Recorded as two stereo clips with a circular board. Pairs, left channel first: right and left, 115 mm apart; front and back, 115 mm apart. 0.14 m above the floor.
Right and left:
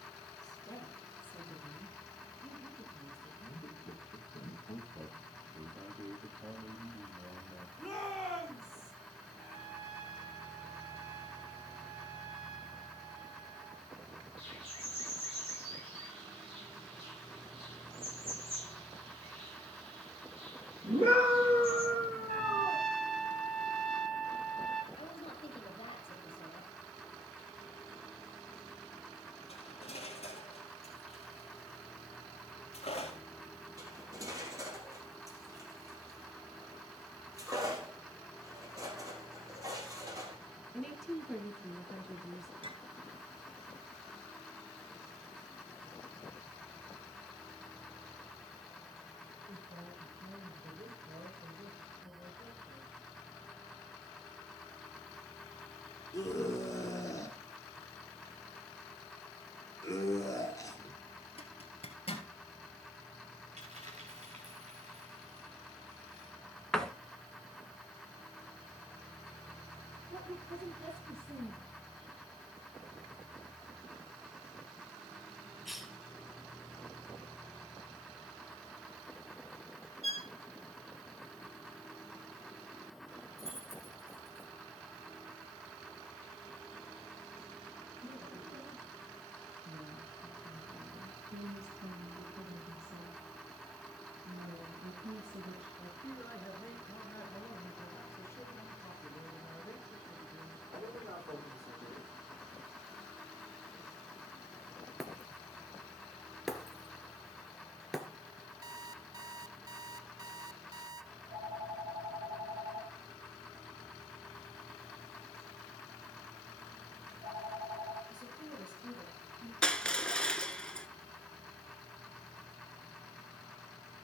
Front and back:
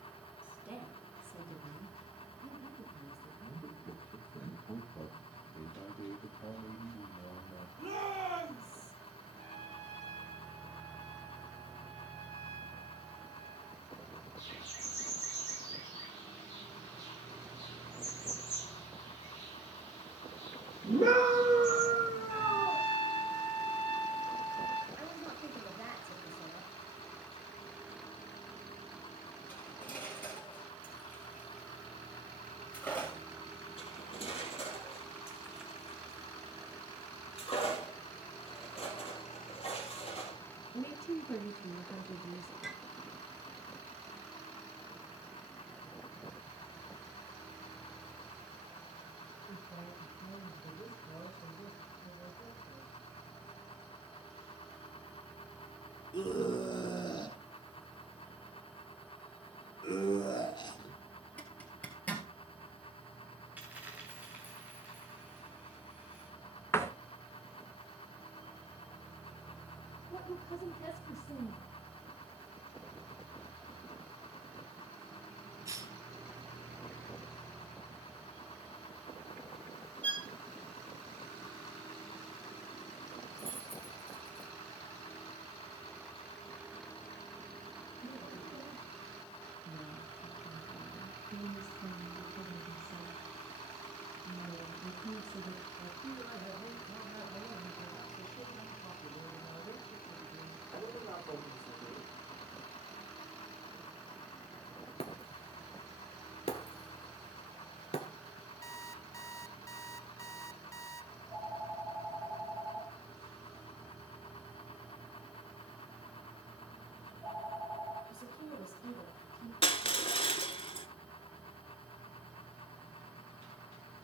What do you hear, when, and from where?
0.4 s a woman speaking: 105° right, 2.0 m; by 3.3 s 145° left, 2 m
3.4 s a man speaking: 70° right, 1.9 m
4.9 s a man speaking: 50° left, 2 m
7.8 s a shout: straight behind, 3.5 m
9.4 s a trumpet: 160° left, 8.5 m
14.4 s a bird: 125° left, 7.5 m
20.8 s a scream: 125° left, 7.5 m
22.3 s a trumpet: straight ahead, 2.5 m
24.9 s a woman speaking: 115° right, 2.5 m
29.5 s cutlery clinking: 75° right, 2 m
33.8 s cutlery clinking: 30° left, 2.5 m
40.7 s a woman speaking: 5° left, 1.1 m
42.6 s a clink: 95° left, 1.0 m
49.5 s a man speaking: 65° left, 4 m
56.1 s a scream: 35° right, 2 m
61.4 s a zipper: 75° right, 1.7 m
63.6 s a dropped coin: 105° left, 2.5 m
66.7 s a door slam: 15° right, 0.9 m
70.1 s a woman speaking: 65° left, 3 m
75.7 s a cough: straight behind, 1.2 m
80.0 s a violin: 80° left, 1.1 m
83.4 s keys jangling: 110° left, 5 m
88.0 s laughter: 140° left, 5 m
89.7 s a woman speaking: 100° left, 4 m
95.8 s a man speaking: 145° right, 1.6 m
100.7 s a man speaking: 115° left, 6.5 m
105.0 s breaking glass: straight ahead, 1.0 m
108.6 s an alarm clock: 50° left, 0.6 m
111.1 s a phone ringing: 105° left, 5 m
118.1 s a woman speaking: 135° left, 3 m
119.6 s crushing: 10° right, 0.6 m